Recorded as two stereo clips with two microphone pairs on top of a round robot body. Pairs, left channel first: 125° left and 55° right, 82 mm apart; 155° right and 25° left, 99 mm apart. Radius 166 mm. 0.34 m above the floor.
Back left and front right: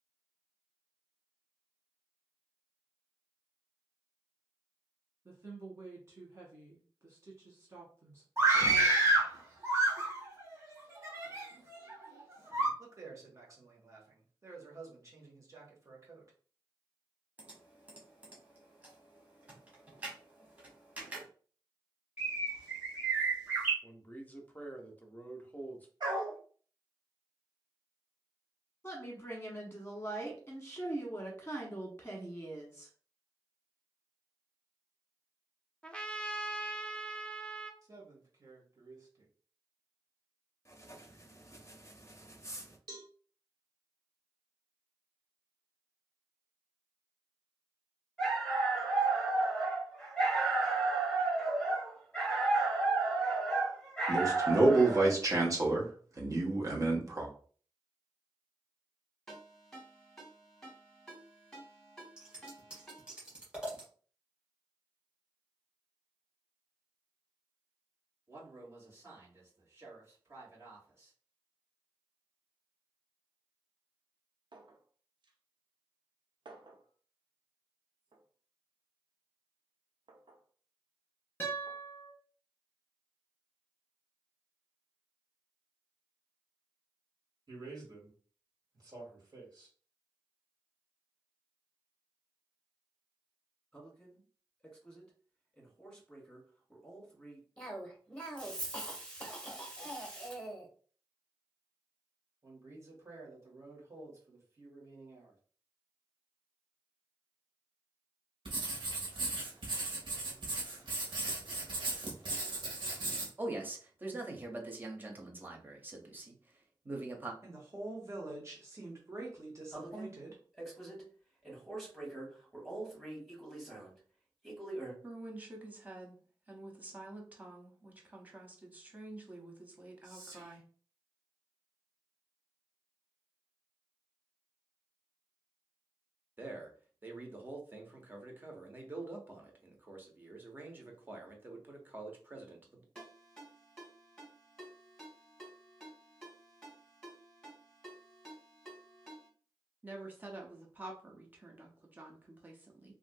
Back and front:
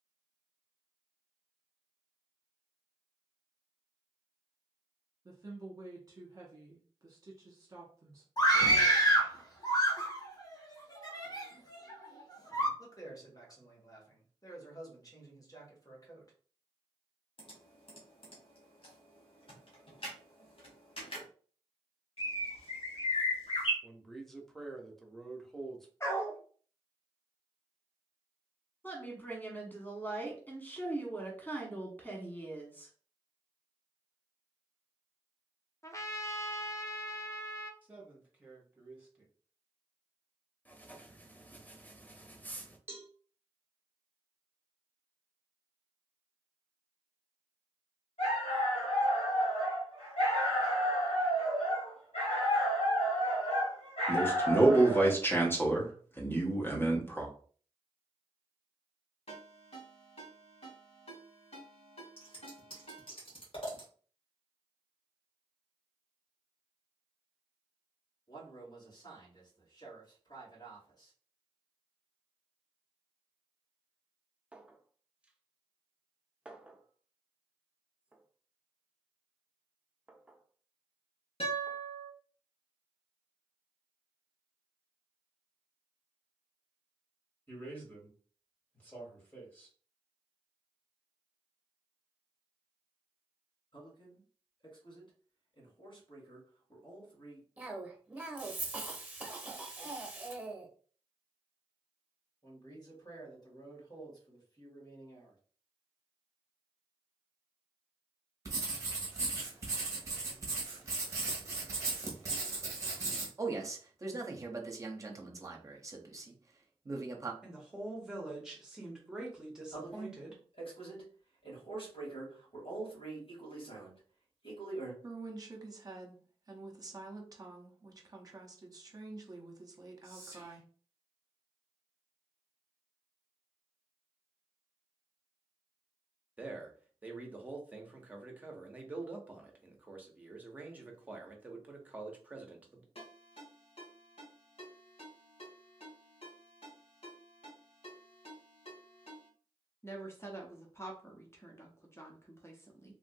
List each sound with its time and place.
5.2 s a woman speaking: 5° right, 1.3 m
8.4 s a scream: 110° right, 1.4 m
12.8 s a man speaking: 105° right, 1.6 m
17.4 s typing on a keyboard: 125° right, 1.0 m
22.2 s a bird: 130° right, 1.8 m
23.8 s a man speaking: 115° left, 0.9 m
26.0 s a dog barking: 90° right, 0.7 m
28.8 s a woman speaking: 140° left, 1.2 m
35.8 s a trumpet: 170° left, 0.7 m
37.8 s a man speaking: 35° right, 1.6 m
40.6 s writing: 130° left, 0.8 m
42.9 s a cowbell: 30° right, 1.1 m
48.2 s a dog barking: 150° right, 2 m
54.1 s a man speaking: 95° right, 1.3 m
59.3 s a ringtone: 150° right, 2 m
62.2 s scissors: 135° right, 1.8 m
68.3 s a man speaking: 110° right, 2.5 m
74.5 s a clink: 50° right, 0.8 m
81.4 s a guitar: 165° right, 1.4 m
87.5 s a man speaking: 90° right, 2 m
93.7 s a man speaking: 160° right, 1.9 m
97.6 s a cough: 80° left, 1.1 m
102.4 s a man speaking: 110° right, 1.9 m
108.5 s writing: 35° right, 1.2 m
113.4 s a man speaking: 10° left, 1.0 m
117.4 s a woman speaking: 45° right, 1.4 m
119.7 s a man speaking: 145° right, 2 m
125.0 s a woman speaking: 15° left, 1.0 m
130.0 s whispering: 30° right, 1.8 m
136.4 s a man speaking: 5° right, 1.0 m
142.9 s a ringtone: 150° right, 2.5 m
149.8 s a woman speaking: 115° right, 0.9 m